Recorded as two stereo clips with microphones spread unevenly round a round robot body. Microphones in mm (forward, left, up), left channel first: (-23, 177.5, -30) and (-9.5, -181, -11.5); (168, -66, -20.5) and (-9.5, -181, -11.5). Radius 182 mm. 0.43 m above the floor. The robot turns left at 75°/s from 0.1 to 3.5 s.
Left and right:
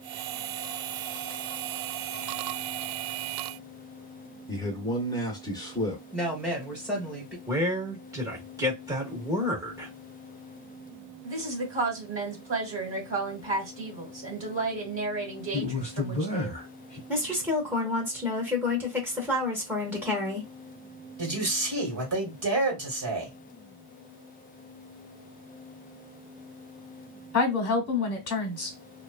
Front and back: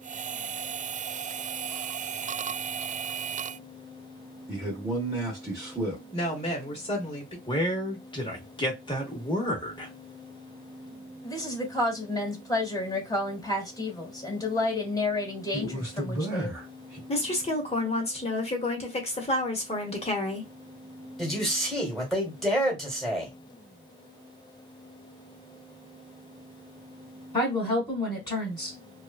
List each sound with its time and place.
4.5 s a man speaking: 145° left, 0.8 m
6.1 s a woman speaking: straight ahead, 1.2 m
7.5 s a man speaking: 10° right, 1.1 m
11.2 s a woman speaking: 35° right, 1.4 m
15.5 s a man speaking: 145° left, 1.5 m
17.1 s a woman speaking: straight ahead, 0.9 m
21.2 s a man speaking: 50° right, 1.8 m
27.3 s a woman speaking: 95° left, 1.0 m